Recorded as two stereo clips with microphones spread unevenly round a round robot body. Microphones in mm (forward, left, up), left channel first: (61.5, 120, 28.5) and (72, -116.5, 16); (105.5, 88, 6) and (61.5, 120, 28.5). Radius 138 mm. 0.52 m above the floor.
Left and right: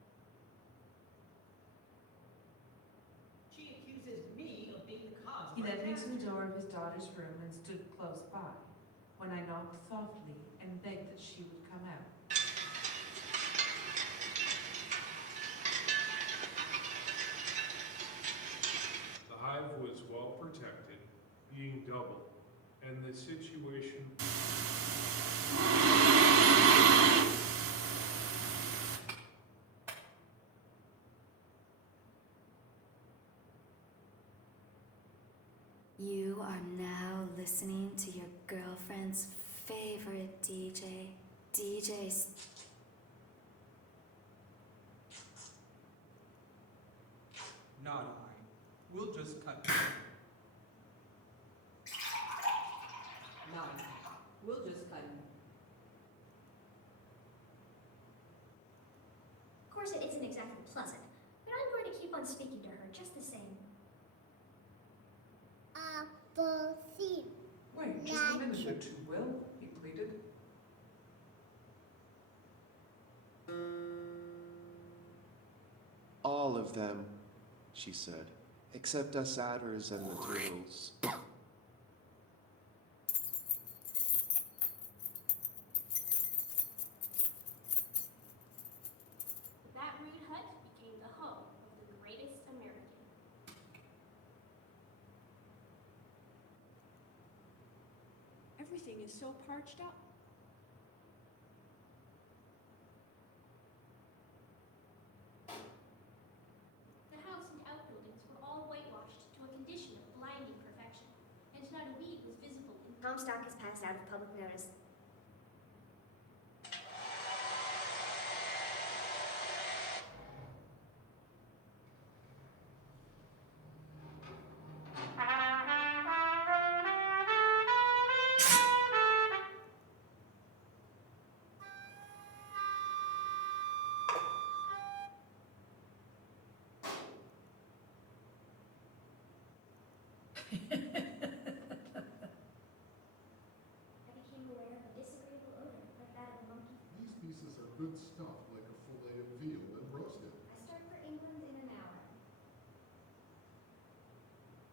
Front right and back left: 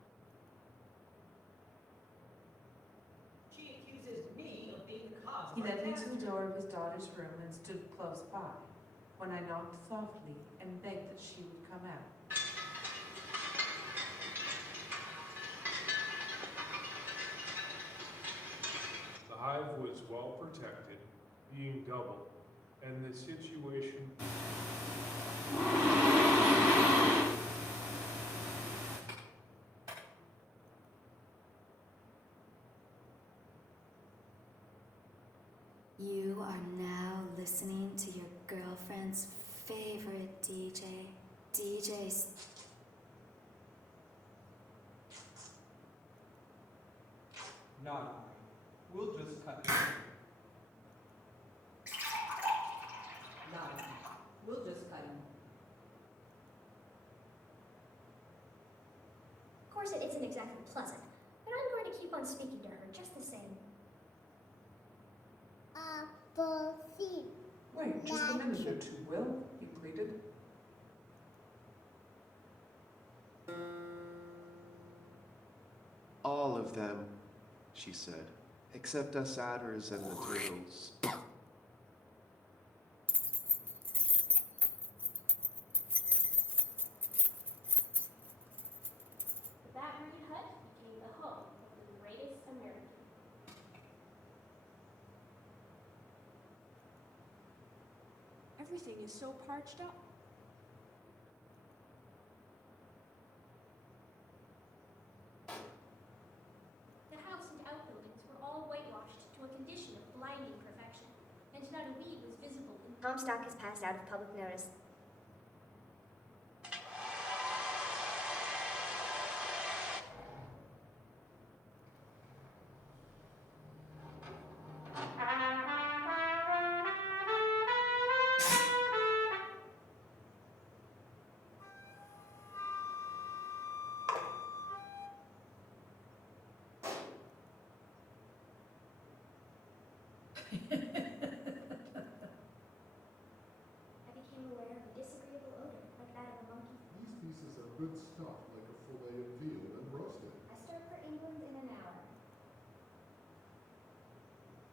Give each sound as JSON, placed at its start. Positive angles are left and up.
{"t": 3.5, "sound": "a man speaking", "azimuth_deg": 110, "distance_m": 6.0}
{"t": 5.5, "sound": "a woman speaking", "azimuth_deg": 110, "distance_m": 4.5}
{"t": 12.3, "sound": "a chime", "azimuth_deg": -135, "distance_m": 0.8}
{"t": 19.3, "sound": "a man speaking", "azimuth_deg": 135, "distance_m": 3.0}
{"t": 24.2, "sound": "breathing", "azimuth_deg": -135, "distance_m": 1.8}
{"t": 29.1, "sound": "a clap", "azimuth_deg": -170, "distance_m": 2.5}
{"t": 36.0, "sound": "a woman speaking", "azimuth_deg": 175, "distance_m": 0.9}
{"t": 42.4, "sound": "tearing paper", "azimuth_deg": 160, "distance_m": 1.8}
{"t": 47.8, "sound": "a woman speaking", "azimuth_deg": -135, "distance_m": 3.0}
{"t": 49.6, "sound": "a hiss", "azimuth_deg": 145, "distance_m": 1.9}
{"t": 51.9, "sound": "a splash", "azimuth_deg": 90, "distance_m": 6.5}
{"t": 53.5, "sound": "a woman speaking", "azimuth_deg": 160, "distance_m": 3.0}
{"t": 59.7, "sound": "a woman speaking", "azimuth_deg": 135, "distance_m": 3.0}
{"t": 65.8, "sound": "singing", "azimuth_deg": -45, "distance_m": 0.8}
{"t": 67.7, "sound": "a woman speaking", "azimuth_deg": 120, "distance_m": 4.0}
{"t": 73.5, "sound": "a guitar", "azimuth_deg": 95, "distance_m": 2.0}
{"t": 76.2, "sound": "a man speaking", "azimuth_deg": -90, "distance_m": 0.8}
{"t": 79.9, "sound": "throat clearing", "azimuth_deg": -10, "distance_m": 0.6}
{"t": 83.1, "sound": "keys jangling", "azimuth_deg": 80, "distance_m": 0.9}
{"t": 89.6, "sound": "a woman speaking", "azimuth_deg": -140, "distance_m": 3.0}
{"t": 93.5, "sound": "crushing", "azimuth_deg": -140, "distance_m": 2.5}
{"t": 98.6, "sound": "a woman speaking", "azimuth_deg": 150, "distance_m": 1.1}
{"t": 105.5, "sound": "a pop", "azimuth_deg": 35, "distance_m": 3.0}
{"t": 107.1, "sound": "a woman speaking", "azimuth_deg": 95, "distance_m": 6.0}
{"t": 113.0, "sound": "a woman speaking", "azimuth_deg": 60, "distance_m": 2.0}
{"t": 116.6, "sound": "a hair dryer", "azimuth_deg": 55, "distance_m": 1.6}
{"t": 120.1, "sound": "a sliding door", "azimuth_deg": 90, "distance_m": 4.0}
{"t": 125.2, "sound": "a trumpet", "azimuth_deg": -165, "distance_m": 1.7}
{"t": 128.4, "sound": "tape being pulled", "azimuth_deg": -150, "distance_m": 1.1}
{"t": 131.6, "sound": "a flute", "azimuth_deg": -45, "distance_m": 0.6}
{"t": 134.1, "sound": "a splash", "azimuth_deg": 170, "distance_m": 1.5}
{"t": 136.8, "sound": "a pop", "azimuth_deg": 115, "distance_m": 6.0}
{"t": 140.3, "sound": "a giggle", "azimuth_deg": 180, "distance_m": 1.2}
{"t": 144.1, "sound": "a woman speaking", "azimuth_deg": 60, "distance_m": 4.5}
{"t": 146.9, "sound": "a man speaking", "azimuth_deg": 170, "distance_m": 6.0}
{"t": 150.5, "sound": "a woman speaking", "azimuth_deg": 140, "distance_m": 2.0}